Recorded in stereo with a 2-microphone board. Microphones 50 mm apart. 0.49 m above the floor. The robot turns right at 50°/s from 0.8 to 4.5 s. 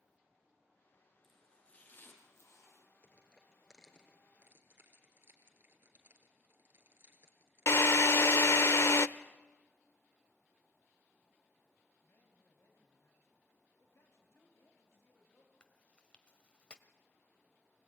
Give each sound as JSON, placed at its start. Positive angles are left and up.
{"t": 1.2, "sound": "chopping", "azimuth_deg": 0, "distance_m": 4.5}
{"t": 3.0, "sound": "crushing", "side_deg": 35, "distance_m": 4.0}
{"t": 7.7, "sound": "a drill", "side_deg": 60, "distance_m": 0.6}
{"t": 12.0, "sound": "a man speaking", "side_deg": 60, "distance_m": 3.5}
{"t": 15.6, "sound": "chewing", "side_deg": 20, "distance_m": 1.6}